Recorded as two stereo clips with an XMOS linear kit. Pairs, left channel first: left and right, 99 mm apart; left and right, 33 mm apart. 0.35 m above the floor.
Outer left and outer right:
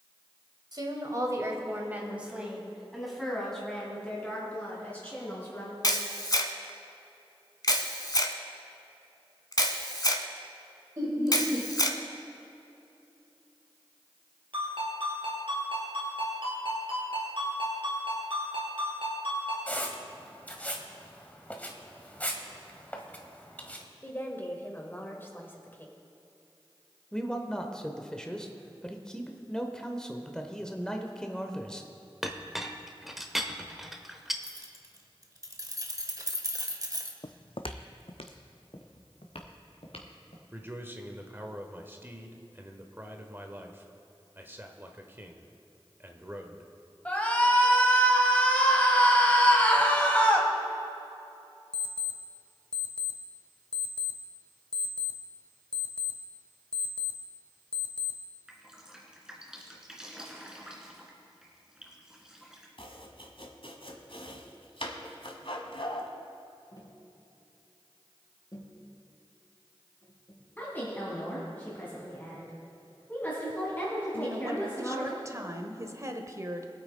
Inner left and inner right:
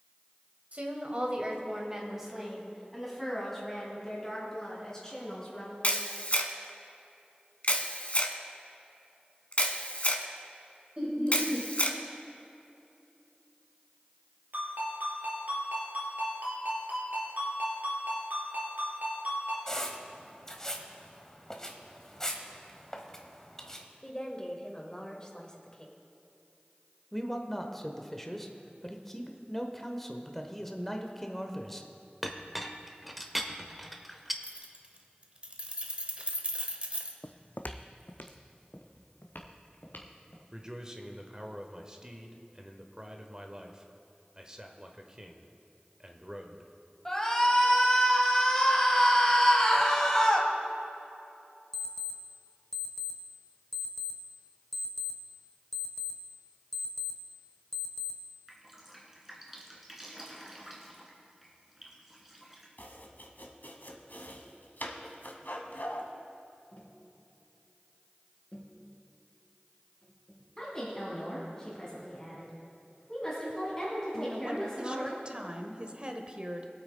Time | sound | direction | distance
0.7 | a woman speaking | 50° right (ahead or behind) | 1.8 m
5.8 | a camera shutter | 40° left (ahead or behind) | 1.1 m
11.0 | laughter | 35° right (ahead or behind) | 2 m
14.5 | a ringtone | 60° right (ahead or behind) | 3.5 m
19.7 | a squeak | 15° left (ahead or behind) | 1.2 m
24.0 | a woman speaking | 20° left (ahead or behind) | 1.5 m
27.1 | a man speaking | 5° left (ahead or behind) | 0.9 m
32.2 | a clink | 5° right (ahead or behind) | 0.8 m
34.4 | keys jangling | 40° right (ahead or behind) | 1.0 m
37.2 | footsteps | 55° left (ahead or behind) | 0.5 m
40.5 | a man speaking | 25° right (ahead or behind) | 1.0 m
47.0 | a shout | 15° left (ahead or behind) | 2 m
51.7 | an alarm clock | 10° left (ahead or behind) | 0.9 m
58.5 | dripping | 5° right (ahead or behind) | 2 m
62.8 | chopping | 65° left (ahead or behind) | 1.3 m
66.7 | tapping | 45° left (ahead or behind) | 3 m
70.6 | a woman speaking | 20° left (ahead or behind) | 2.5 m
74.1 | a woman speaking | 35° right (ahead or behind) | 1.0 m